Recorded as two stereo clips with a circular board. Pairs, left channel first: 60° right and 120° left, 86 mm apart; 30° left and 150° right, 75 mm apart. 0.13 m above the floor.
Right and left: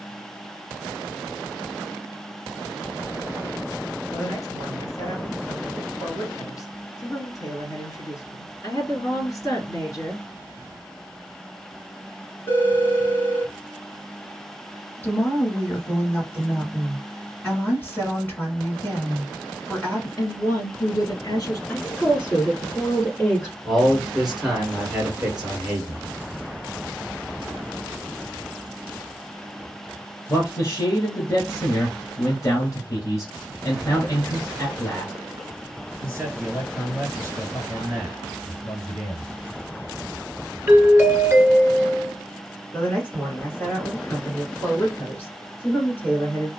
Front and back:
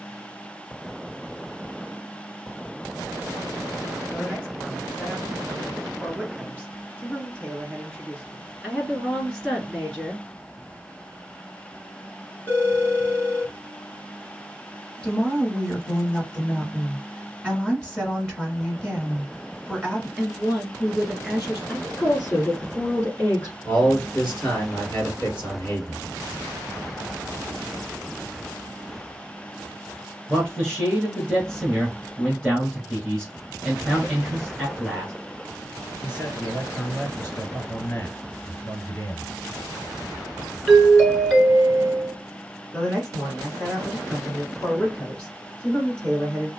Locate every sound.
4.1 s a man speaking: 40° right, 1.8 m
8.6 s a woman speaking: 50° right, 1.8 m
12.5 s a phone ringing: 20° right, 0.8 m
15.0 s a woman speaking: 40° right, 1.6 m
20.2 s a woman speaking: 60° right, 1.8 m
21.7 s a woman speaking: 15° right, 1.5 m
23.6 s a man speaking: 30° left, 1.4 m
30.3 s a man speaking: 45° right, 1.2 m
36.0 s a man speaking: 75° left, 1.7 m
40.7 s a doorbell: 85° left, 1.6 m
42.7 s a man speaking: 30° right, 1.2 m